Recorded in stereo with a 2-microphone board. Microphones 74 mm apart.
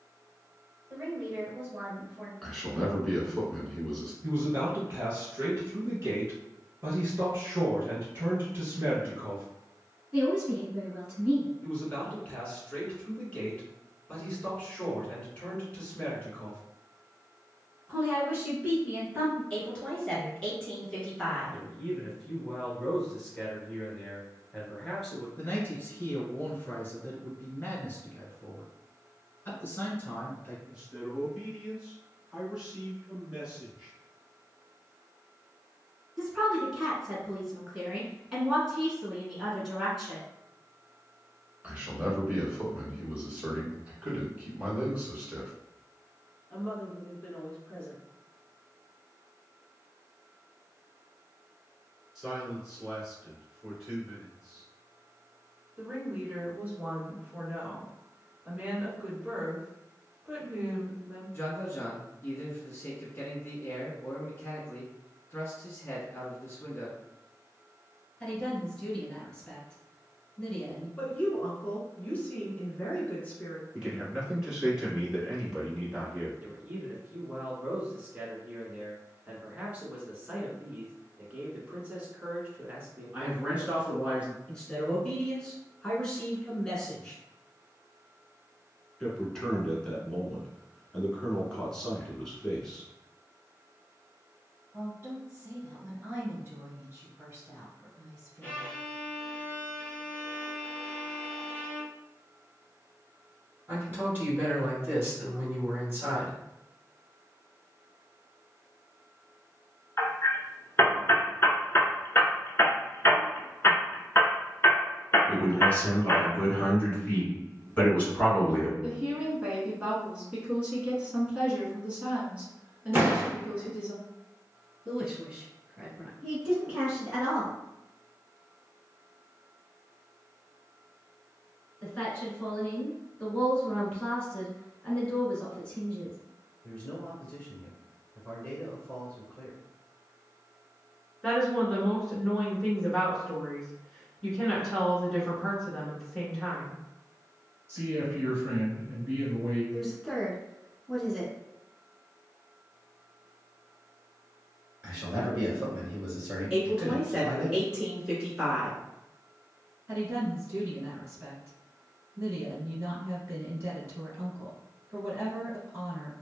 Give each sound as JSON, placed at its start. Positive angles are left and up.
{"t": 0.9, "sound": "a woman speaking", "side_deg": -25, "distance_m": 2.0}
{"t": 2.4, "sound": "a man speaking", "side_deg": 0, "distance_m": 1.2}
{"t": 4.2, "sound": "a man speaking", "side_deg": -35, "distance_m": 1.4}
{"t": 10.1, "sound": "a woman speaking", "side_deg": -15, "distance_m": 1.6}
{"t": 11.6, "sound": "a man speaking", "side_deg": 20, "distance_m": 1.4}
{"t": 17.9, "sound": "a woman speaking", "side_deg": -25, "distance_m": 1.3}
{"t": 19.5, "sound": "a woman speaking", "side_deg": 10, "distance_m": 2.0}
{"t": 21.5, "sound": "a man speaking", "side_deg": 0, "distance_m": 1.9}
{"t": 25.4, "sound": "a man speaking", "side_deg": 30, "distance_m": 1.9}
{"t": 30.7, "sound": "a man speaking", "side_deg": -10, "distance_m": 1.5}
{"t": 36.2, "sound": "a woman speaking", "side_deg": -5, "distance_m": 1.1}
{"t": 41.6, "sound": "a man speaking", "side_deg": -20, "distance_m": 1.5}
{"t": 46.5, "sound": "a woman speaking", "side_deg": 20, "distance_m": 1.1}
{"t": 52.1, "sound": "a man speaking", "side_deg": -10, "distance_m": 1.9}
{"t": 55.8, "sound": "a woman speaking", "side_deg": -20, "distance_m": 1.4}
{"t": 61.3, "sound": "a man speaking", "side_deg": 25, "distance_m": 1.6}
{"t": 68.2, "sound": "a woman speaking", "side_deg": 10, "distance_m": 1.8}
{"t": 71.0, "sound": "a woman speaking", "side_deg": 20, "distance_m": 1.2}
{"t": 73.7, "sound": "a man speaking", "side_deg": -10, "distance_m": 1.4}
{"t": 76.4, "sound": "a man speaking", "side_deg": -20, "distance_m": 1.1}
{"t": 83.1, "sound": "a man speaking", "side_deg": -20, "distance_m": 1.4}
{"t": 84.5, "sound": "a man speaking", "side_deg": 15, "distance_m": 1.1}
{"t": 89.0, "sound": "a man speaking", "side_deg": 10, "distance_m": 1.1}
{"t": 94.7, "sound": "a woman speaking", "side_deg": -35, "distance_m": 1.9}
{"t": 98.4, "sound": "a violin", "side_deg": 20, "distance_m": 1.7}
{"t": 103.7, "sound": "a man speaking", "side_deg": -30, "distance_m": 1.9}
{"t": 110.0, "sound": "hammering", "side_deg": 40, "distance_m": 0.7}
{"t": 115.3, "sound": "a man speaking", "side_deg": 20, "distance_m": 1.5}
{"t": 118.8, "sound": "a woman speaking", "side_deg": -20, "distance_m": 1.1}
{"t": 122.9, "sound": "a door slam", "side_deg": -30, "distance_m": 1.3}
{"t": 124.8, "sound": "a woman speaking", "side_deg": -15, "distance_m": 1.5}
{"t": 126.2, "sound": "a woman speaking", "side_deg": -15, "distance_m": 1.5}
{"t": 131.8, "sound": "a woman speaking", "side_deg": 15, "distance_m": 1.8}
{"t": 136.6, "sound": "a man speaking", "side_deg": 20, "distance_m": 1.3}
{"t": 141.2, "sound": "a woman speaking", "side_deg": 5, "distance_m": 1.4}
{"t": 147.7, "sound": "a man speaking", "side_deg": -35, "distance_m": 1.8}
{"t": 149.7, "sound": "a woman speaking", "side_deg": 5, "distance_m": 1.1}
{"t": 154.8, "sound": "a man speaking", "side_deg": -20, "distance_m": 1.8}
{"t": 156.5, "sound": "a woman speaking", "side_deg": -15, "distance_m": 1.7}
{"t": 159.9, "sound": "a woman speaking", "side_deg": -35, "distance_m": 1.3}